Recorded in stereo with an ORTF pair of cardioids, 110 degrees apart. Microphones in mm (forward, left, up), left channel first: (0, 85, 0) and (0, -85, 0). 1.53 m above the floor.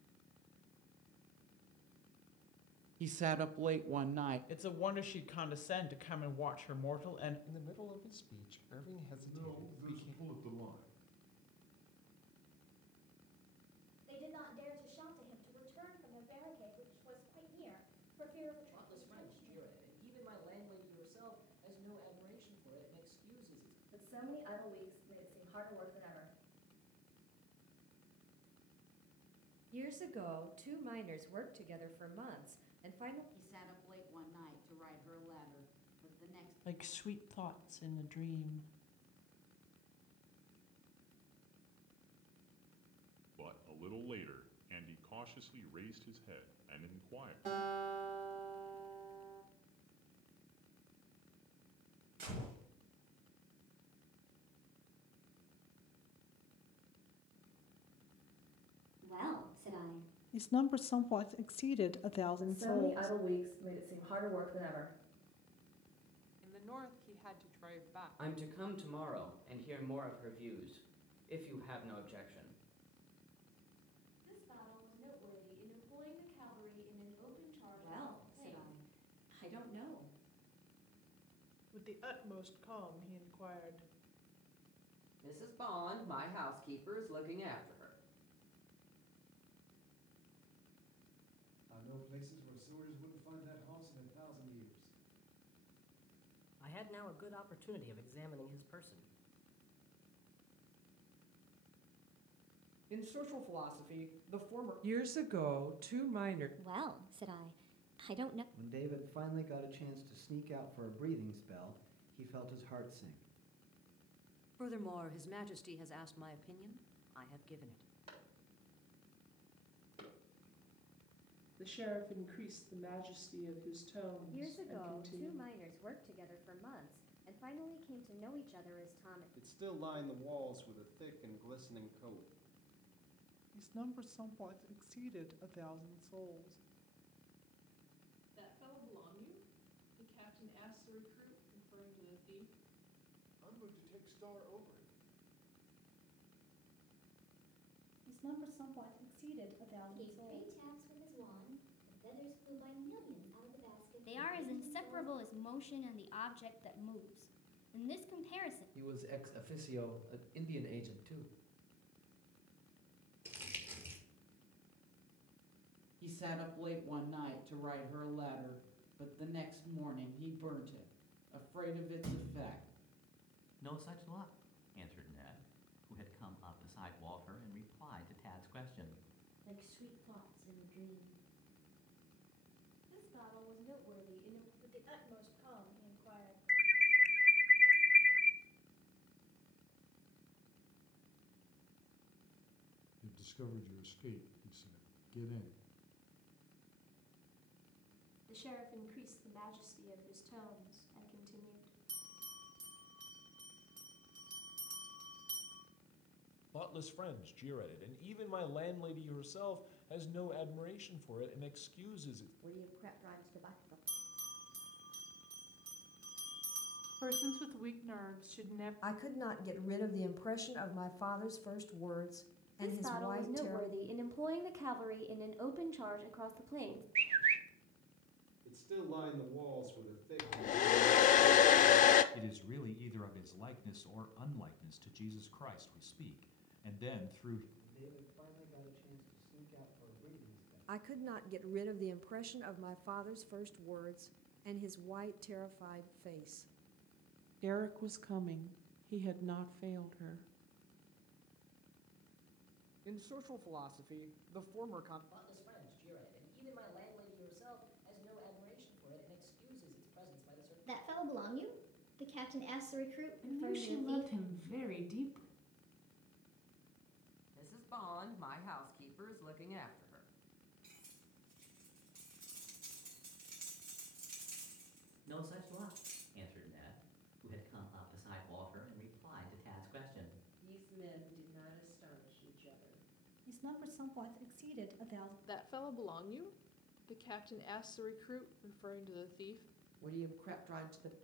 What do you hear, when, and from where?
3.0 s a woman speaking: 50° right, 0.6 m
4.5 s a woman speaking: 50° left, 0.7 m
7.5 s a man speaking: 30° left, 0.9 m
9.1 s a man speaking: 60° right, 1.9 m
14.1 s a woman speaking: 55° right, 3.5 m
18.7 s a man speaking: 60° right, 2.5 m
23.9 s a woman speaking: 55° right, 4 m
29.7 s a woman speaking: 50° right, 1.3 m
33.3 s a woman speaking: 5° right, 3 m
36.6 s a woman speaking: 45° left, 0.8 m
43.4 s a man speaking: 35° right, 0.7 m
47.5 s a guitar: 45° right, 3 m
52.2 s a gunshot: 60° right, 4 m
59.0 s a woman speaking: 50° right, 4.5 m
60.3 s a woman speaking: 35° left, 0.5 m
62.4 s a woman speaking: 25° right, 1.7 m
66.4 s a woman speaking: 5° right, 1.0 m
68.2 s a man speaking: 5° right, 1.7 m
74.2 s a woman speaking: 50° right, 4.5 m
77.7 s a woman speaking: 50° right, 3 m
81.7 s a woman speaking: 5° right, 1.6 m
85.2 s a woman speaking: 20° right, 1.5 m
91.7 s a man speaking: 55° right, 4 m
96.6 s a man speaking: 10° left, 1.0 m
102.9 s a man speaking: 45° right, 1.8 m
104.8 s a woman speaking: 65° right, 0.9 m
106.6 s a woman speaking: 30° right, 0.6 m
108.5 s a man speaking: 65° right, 1.3 m
114.6 s a woman speaking: straight ahead, 0.9 m
118.1 s a clap: 40° right, 4 m
121.6 s a woman speaking: 5° right, 3.5 m
124.3 s a woman speaking: straight ahead, 0.8 m
129.4 s a man speaking: 25° right, 1.2 m
133.5 s a woman speaking: 5° right, 0.8 m
138.3 s a woman speaking: 40° right, 4 m
143.4 s a man speaking: 25° right, 3.5 m
148.1 s a woman speaking: 45° right, 4 m
149.9 s a woman speaking: 55° right, 4.5 m
154.1 s a woman speaking: 40° left, 0.9 m
158.8 s a man speaking: 55° right, 1.8 m
163.2 s crumpling: 15° right, 1.8 m
166.0 s a woman speaking: 35° right, 1.9 m
172.0 s a thud: 70° right, 3 m
173.6 s a man speaking: 5° left, 1.7 m
179.4 s a woman speaking: 65° right, 1.7 m
182.9 s a woman speaking: 40° right, 3 m
184.6 s a woman speaking: 55° right, 4 m
186.5 s an alarm: 5° left, 0.7 m
193.0 s a man speaking: 25° left, 1.2 m
198.3 s a woman speaking: 5° right, 3 m
201.9 s a bell: 55° right, 3 m
206.5 s a man speaking: 45° left, 0.8 m
212.4 s a woman speaking: 55° right, 0.9 m
213.9 s a bell: 65° right, 3.5 m
217.0 s a woman speaking: 5° right, 1.2 m
218.8 s a woman speaking: 20° left, 1.1 m
222.6 s a woman speaking: 20° right, 1.4 m
226.9 s a bird: 35° right, 0.5 m
228.4 s a man speaking: 50° right, 4.5 m
230.2 s a hair dryer: 50° left, 0.5 m
232.1 s a man speaking: 25° left, 1.1 m
237.6 s a man speaking: 60° right, 4 m
240.7 s a woman speaking: 60° right, 0.5 m
247.4 s a woman speaking: 65° right, 0.7 m
252.8 s a man speaking: 25° right, 0.7 m
255.1 s a man speaking: 55° right, 4.5 m
260.7 s a woman speaking: 40° right, 2 m
263.2 s a woman speaking: straight ahead, 2.5 m
267.4 s a woman speaking: 15° left, 1.4 m
270.6 s cutlery clinking: 60° right, 3 m
275.1 s a man speaking: 65° right, 3 m
280.4 s a woman speaking: 30° right, 2.5 m
283.3 s a woman speaking: 50° right, 1.4 m
285.3 s a woman speaking: 25° left, 0.7 m
289.8 s a woman speaking: 65° right, 1.5 m